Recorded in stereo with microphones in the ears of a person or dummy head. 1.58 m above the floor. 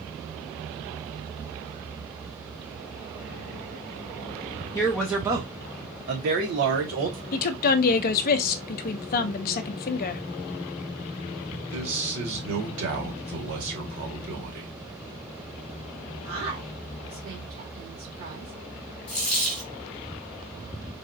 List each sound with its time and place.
4.8 s a man speaking: 15° left (ahead or behind), 0.6 m; by 7.2 s 60° right (ahead or behind), 1.4 m
7.3 s a woman speaking: 50° left (ahead or behind), 0.5 m
11.5 s a man speaking: 65° right (ahead or behind), 1.4 m
16.2 s a woman speaking: 75° right (ahead or behind), 1.7 m
19.1 s a dropped coin: 5° left (ahead or behind), 1.5 m